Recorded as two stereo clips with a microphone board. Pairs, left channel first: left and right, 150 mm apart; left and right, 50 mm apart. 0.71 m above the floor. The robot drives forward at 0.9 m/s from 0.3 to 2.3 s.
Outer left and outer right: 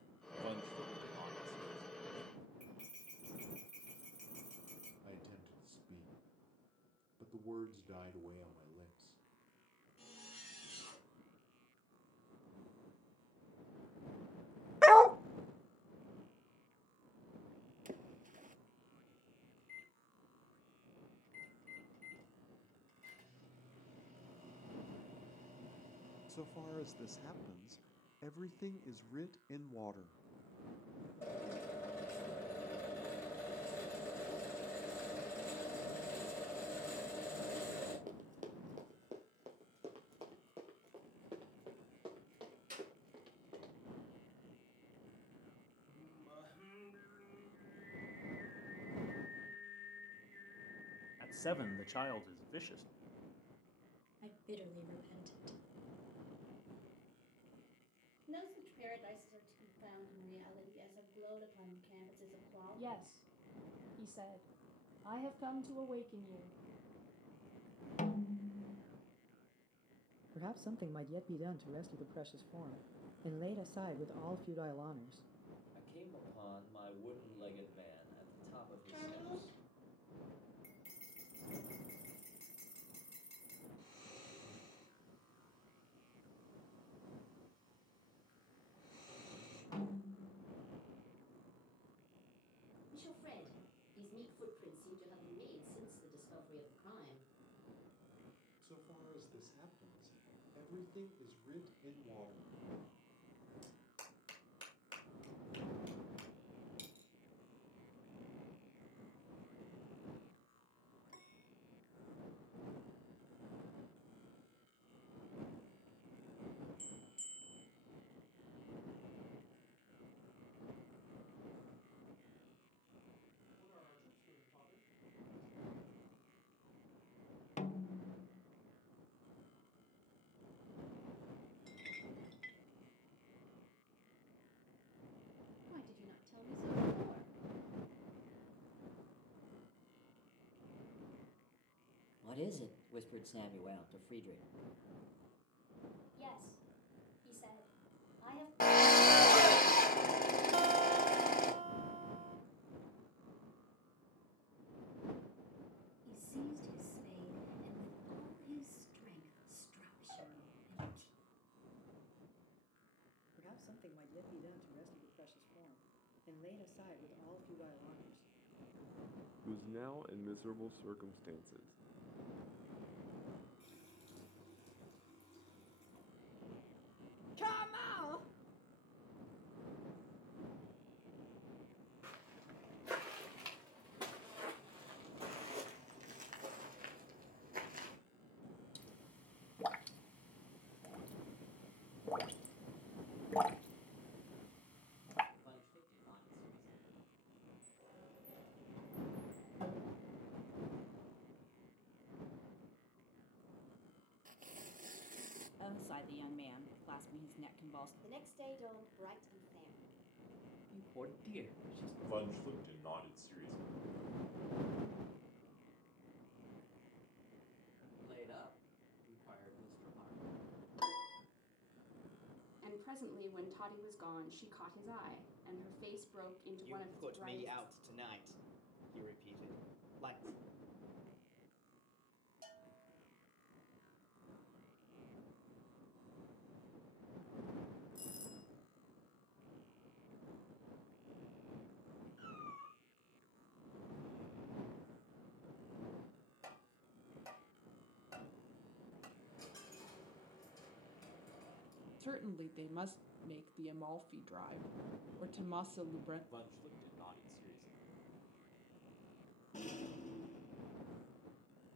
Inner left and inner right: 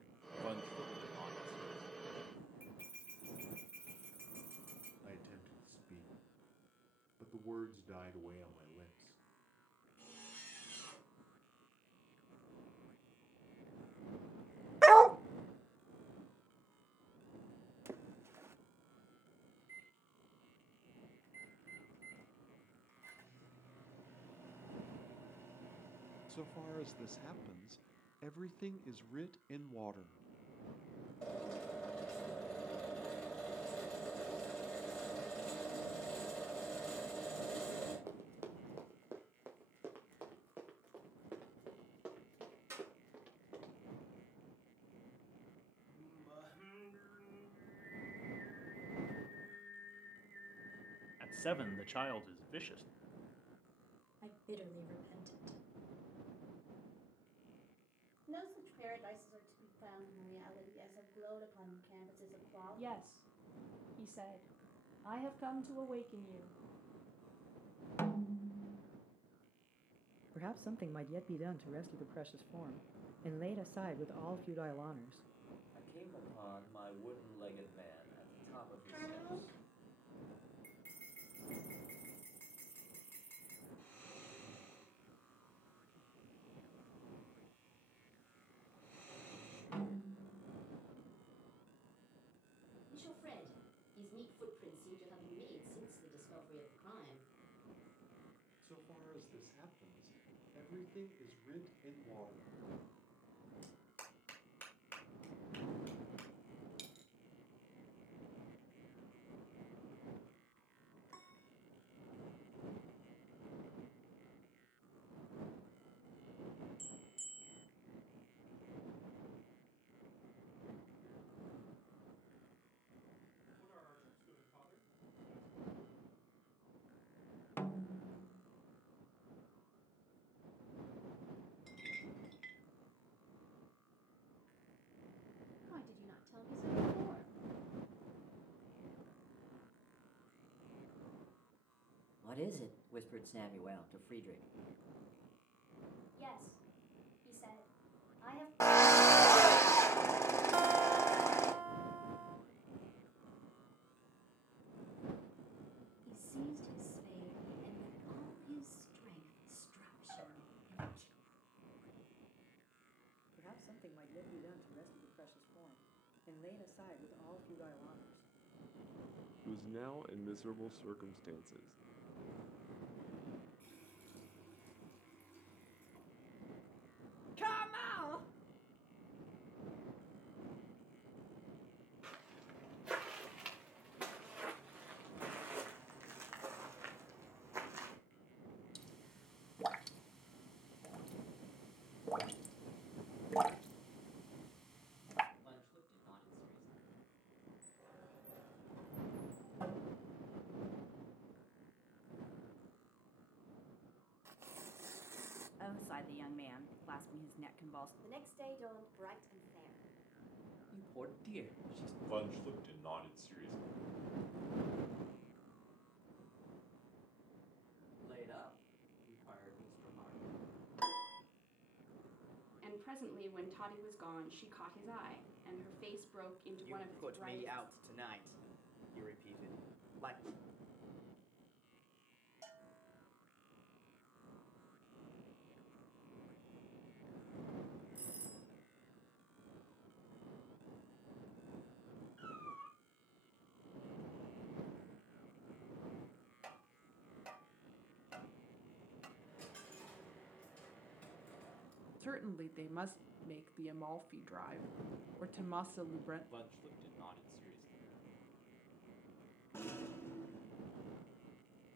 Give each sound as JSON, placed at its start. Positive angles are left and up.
{"t": 0.4, "sound": "a man speaking", "side_deg": -40, "distance_m": 0.7}
{"t": 2.6, "sound": "cutlery clinking", "side_deg": -55, "distance_m": 4.5}
{"t": 5.0, "sound": "a man speaking", "side_deg": -35, "distance_m": 1.5}
{"t": 10.0, "sound": "a zipper", "side_deg": 45, "distance_m": 9.5}
{"t": 14.8, "sound": "a dog barking", "side_deg": -5, "distance_m": 0.6}
{"t": 17.9, "sound": "a splash", "side_deg": -60, "distance_m": 0.6}
{"t": 19.6, "sound": "a microwave", "side_deg": -65, "distance_m": 4.0}
{"t": 26.3, "sound": "a man speaking", "side_deg": 20, "distance_m": 0.5}
{"t": 31.2, "sound": "a drill", "side_deg": 15, "distance_m": 8.5}
{"t": 38.1, "sound": "running footsteps", "side_deg": -65, "distance_m": 1.5}
{"t": 42.7, "sound": "a clap", "side_deg": -70, "distance_m": 5.0}
{"t": 45.9, "sound": "singing", "side_deg": 5, "distance_m": 3.5}
{"t": 51.2, "sound": "a man speaking", "side_deg": 25, "distance_m": 0.7}
{"t": 54.2, "sound": "a woman speaking", "side_deg": -65, "distance_m": 2.5}
{"t": 58.3, "sound": "a woman speaking", "side_deg": -80, "distance_m": 3.5}
{"t": 62.8, "sound": "a woman speaking", "side_deg": -30, "distance_m": 1.0}
{"t": 68.0, "sound": "a snare drum", "side_deg": 55, "distance_m": 0.8}
{"t": 70.3, "sound": "a man speaking", "side_deg": -30, "distance_m": 0.6}
{"t": 75.8, "sound": "a man speaking", "side_deg": 45, "distance_m": 3.5}
{"t": 78.8, "sound": "a child speaking", "side_deg": 45, "distance_m": 3.0}
{"t": 80.6, "sound": "cutlery clinking", "side_deg": 50, "distance_m": 3.5}
{"t": 83.8, "sound": "snoring", "side_deg": 30, "distance_m": 6.0}
{"t": 89.7, "sound": "a snare drum", "side_deg": 25, "distance_m": 6.0}
{"t": 92.9, "sound": "a woman speaking", "side_deg": 30, "distance_m": 8.0}
{"t": 98.6, "sound": "a man speaking", "side_deg": -30, "distance_m": 3.5}
{"t": 103.6, "sound": "a clap", "side_deg": 35, "distance_m": 7.5}
{"t": 106.8, "sound": "a dropped coin", "side_deg": -15, "distance_m": 2.5}
{"t": 111.1, "sound": "a piano", "side_deg": 65, "distance_m": 1.2}
{"t": 116.8, "sound": "a bell", "side_deg": 5, "distance_m": 1.0}
{"t": 123.6, "sound": "a man speaking", "side_deg": 35, "distance_m": 10.0}
{"t": 127.6, "sound": "a snare drum", "side_deg": 50, "distance_m": 0.6}
{"t": 131.7, "sound": "a clink", "side_deg": 0, "distance_m": 1.3}
{"t": 135.7, "sound": "a woman speaking", "side_deg": -65, "distance_m": 1.3}
{"t": 142.2, "sound": "a man speaking", "side_deg": 40, "distance_m": 1.3}
{"t": 146.2, "sound": "a woman speaking", "side_deg": 35, "distance_m": 5.5}
{"t": 148.6, "sound": "a drill", "side_deg": 80, "distance_m": 1.6}
{"t": 150.5, "sound": "a guitar", "side_deg": -45, "distance_m": 1.1}
{"t": 156.1, "sound": "a woman speaking", "side_deg": -65, "distance_m": 7.0}
{"t": 160.1, "sound": "a drawer", "side_deg": -40, "distance_m": 2.0}
{"t": 163.4, "sound": "a man speaking", "side_deg": 55, "distance_m": 1.8}
{"t": 169.4, "sound": "a man speaking", "side_deg": -10, "distance_m": 0.6}
{"t": 173.6, "sound": "a running tap", "side_deg": 40, "distance_m": 8.5}
{"t": 177.4, "sound": "a shout", "side_deg": 25, "distance_m": 1.0}
{"t": 182.0, "sound": "footsteps", "side_deg": -20, "distance_m": 6.0}
{"t": 188.8, "sound": "a pop", "side_deg": 10, "distance_m": 1.1}
{"t": 195.4, "sound": "a man speaking", "side_deg": 20, "distance_m": 8.5}
{"t": 197.6, "sound": "a sliding door", "side_deg": -50, "distance_m": 5.0}
{"t": 204.2, "sound": "tearing paper", "side_deg": -65, "distance_m": 0.6}
{"t": 205.6, "sound": "a woman speaking", "side_deg": 40, "distance_m": 1.1}
{"t": 208.0, "sound": "a woman speaking", "side_deg": -45, "distance_m": 2.5}
{"t": 210.7, "sound": "a man speaking", "side_deg": 10, "distance_m": 1.9}
{"t": 212.0, "sound": "a man speaking", "side_deg": 20, "distance_m": 3.0}
{"t": 218.0, "sound": "a woman speaking", "side_deg": -40, "distance_m": 5.0}
{"t": 220.8, "sound": "a piano", "side_deg": 30, "distance_m": 1.3}
{"t": 222.6, "sound": "a woman speaking", "side_deg": -25, "distance_m": 2.0}
{"t": 226.6, "sound": "a man speaking", "side_deg": -45, "distance_m": 1.7}
{"t": 230.2, "sound": "a whoosh", "side_deg": -15, "distance_m": 1.0}
{"t": 232.4, "sound": "a bell", "side_deg": -80, "distance_m": 2.5}
{"t": 237.9, "sound": "a doorbell", "side_deg": -30, "distance_m": 1.4}
{"t": 242.2, "sound": "a cat meowing", "side_deg": 25, "distance_m": 6.0}
{"t": 246.4, "sound": "tapping", "side_deg": -25, "distance_m": 3.0}
{"t": 249.2, "sound": "a dropped coin", "side_deg": 25, "distance_m": 4.5}
{"t": 252.0, "sound": "a woman speaking", "side_deg": -40, "distance_m": 1.1}
{"t": 256.3, "sound": "a man speaking", "side_deg": 25, "distance_m": 1.7}
{"t": 259.5, "sound": "a rattle", "side_deg": 55, "distance_m": 1.1}